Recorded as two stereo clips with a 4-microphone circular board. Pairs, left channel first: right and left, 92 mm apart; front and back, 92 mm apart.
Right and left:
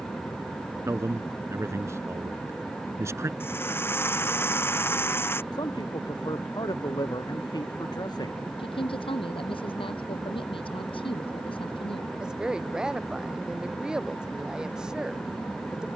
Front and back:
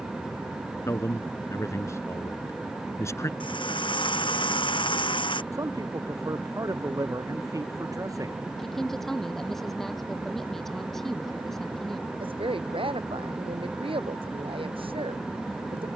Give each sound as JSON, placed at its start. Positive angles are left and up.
{"t": 0.9, "sound": "a man speaking", "azimuth_deg": 45}
{"t": 3.4, "sound": "a drill", "azimuth_deg": -25}
{"t": 5.5, "sound": "a man speaking", "azimuth_deg": -130}
{"t": 8.6, "sound": "a woman speaking", "azimuth_deg": -85}
{"t": 12.2, "sound": "a woman speaking", "azimuth_deg": 170}